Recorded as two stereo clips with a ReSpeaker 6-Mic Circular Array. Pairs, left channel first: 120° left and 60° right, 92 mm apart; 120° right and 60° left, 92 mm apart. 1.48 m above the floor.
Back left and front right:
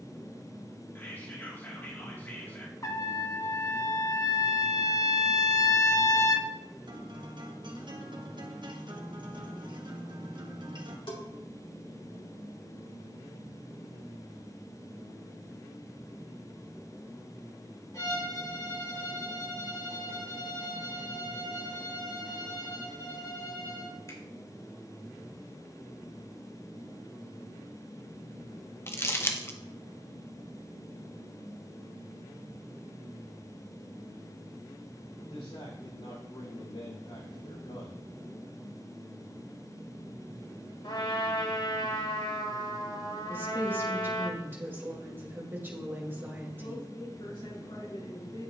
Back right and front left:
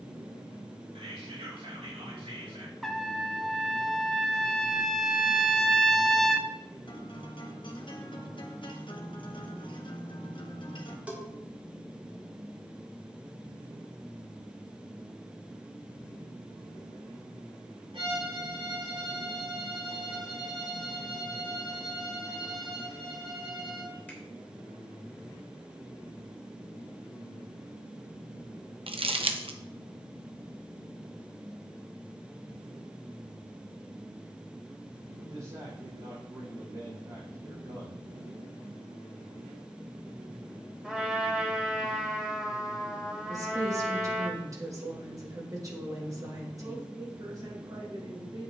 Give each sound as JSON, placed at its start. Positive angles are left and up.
{"t": 0.9, "sound": "whispering", "azimuth_deg": 50, "distance_m": 2.5}
{"t": 2.8, "sound": "a trumpet", "azimuth_deg": 155, "distance_m": 0.8}
{"t": 6.9, "sound": "a guitar", "azimuth_deg": -95, "distance_m": 1.2}
{"t": 11.1, "sound": "a bell", "azimuth_deg": 135, "distance_m": 2.5}
{"t": 17.9, "sound": "a violin", "azimuth_deg": 70, "distance_m": 5.0}
{"t": 24.1, "sound": "a finger snap", "azimuth_deg": 165, "distance_m": 3.0}
{"t": 28.9, "sound": "crumpling", "azimuth_deg": 55, "distance_m": 0.8}
{"t": 35.2, "sound": "a man speaking", "azimuth_deg": 100, "distance_m": 5.0}
{"t": 40.8, "sound": "a trumpet", "azimuth_deg": 140, "distance_m": 4.5}
{"t": 43.3, "sound": "a woman speaking", "azimuth_deg": 5, "distance_m": 2.0}
{"t": 46.6, "sound": "a woman speaking", "azimuth_deg": 100, "distance_m": 5.0}